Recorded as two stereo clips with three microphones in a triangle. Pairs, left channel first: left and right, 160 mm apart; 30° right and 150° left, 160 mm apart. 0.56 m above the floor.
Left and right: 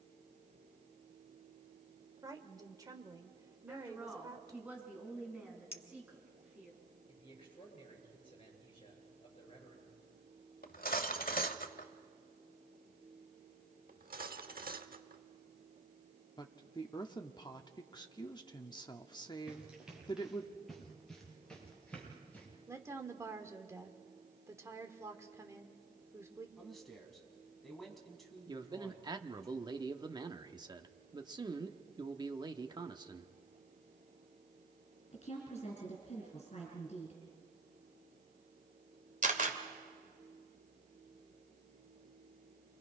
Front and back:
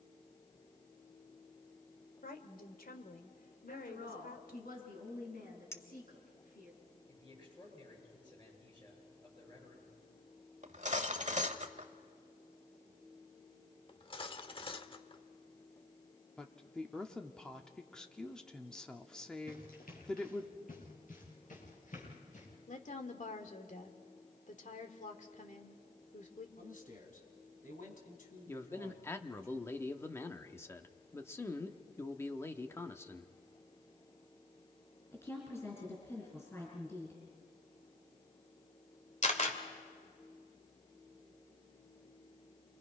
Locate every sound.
2.2 s a woman speaking: 25° right, 1.8 m
3.7 s a woman speaking: 10° right, 6 m
5.7 s a clink: 40° left, 0.9 m
7.1 s a man speaking: 30° left, 8.5 m
10.6 s cutlery clinking: 110° left, 1.2 m
13.9 s cutlery clinking: 85° right, 1.0 m
16.4 s a woman speaking: 50° left, 1.0 m
19.5 s running footsteps: 10° right, 6.5 m; by 22.5 s 10° left, 8 m
22.7 s a woman speaking: 20° right, 1.9 m
26.6 s a man speaking: straight ahead, 4 m
28.5 s a man speaking: 85° right, 1.0 m
35.1 s a woman speaking: 45° left, 6.5 m
39.2 s a camera shutter: 65° right, 2 m